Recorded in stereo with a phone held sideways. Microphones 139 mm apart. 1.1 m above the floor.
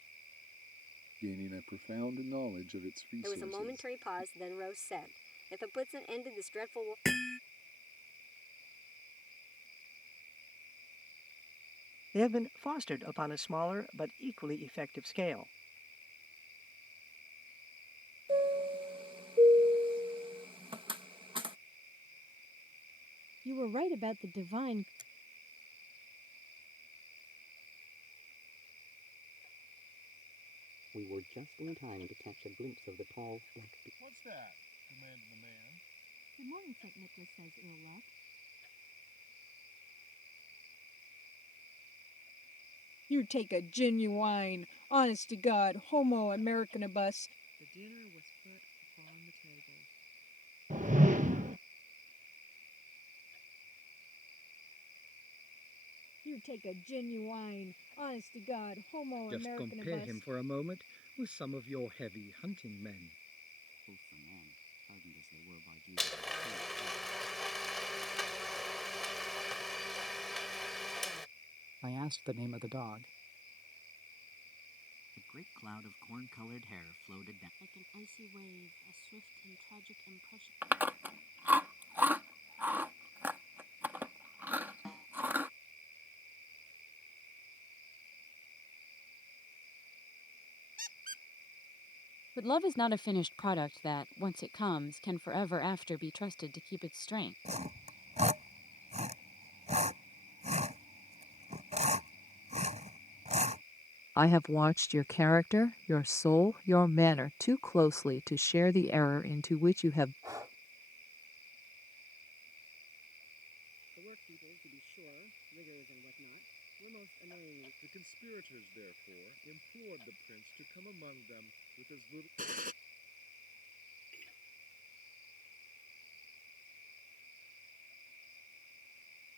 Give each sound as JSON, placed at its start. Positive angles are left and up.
{"t": 1.2, "sound": "a man speaking", "side_deg": -80}
{"t": 3.2, "sound": "a woman speaking", "side_deg": -5}
{"t": 7.0, "sound": "hammering", "side_deg": 0}
{"t": 12.1, "sound": "a man speaking", "side_deg": -5}
{"t": 18.3, "sound": "a chime", "side_deg": -35}
{"t": 23.4, "sound": "a woman speaking", "side_deg": -50}
{"t": 25.0, "sound": "a finger snap", "side_deg": -35}
{"t": 30.9, "sound": "a man speaking", "side_deg": -60}
{"t": 34.0, "sound": "a man speaking", "side_deg": -85}
{"t": 36.4, "sound": "a woman speaking", "side_deg": -70}
{"t": 43.1, "sound": "a woman speaking", "side_deg": 55}
{"t": 47.6, "sound": "a woman speaking", "side_deg": -70}
{"t": 50.7, "sound": "a whoosh", "side_deg": -65}
{"t": 56.2, "sound": "a woman speaking", "side_deg": 55}
{"t": 59.3, "sound": "a man speaking", "side_deg": -5}
{"t": 63.9, "sound": "a man speaking", "side_deg": -55}
{"t": 66.0, "sound": "a blender", "side_deg": 0}
{"t": 71.8, "sound": "a man speaking", "side_deg": -35}
{"t": 75.2, "sound": "a man speaking", "side_deg": 0}
{"t": 77.6, "sound": "a woman speaking", "side_deg": -40}
{"t": 80.6, "sound": "chewing", "side_deg": -15}
{"t": 84.8, "sound": "a snare drum", "side_deg": -5}
{"t": 90.8, "sound": "a squeak", "side_deg": -85}
{"t": 92.4, "sound": "a woman speaking", "side_deg": 30}
{"t": 97.5, "sound": "sawing", "side_deg": -55}
{"t": 104.2, "sound": "a woman speaking", "side_deg": 20}
{"t": 110.2, "sound": "breathing", "side_deg": -25}
{"t": 114.0, "sound": "a man speaking", "side_deg": -60}
{"t": 117.8, "sound": "a man speaking", "side_deg": -80}
{"t": 122.4, "sound": "a gunshot", "side_deg": -80}
{"t": 124.1, "sound": "a microwave", "side_deg": 10}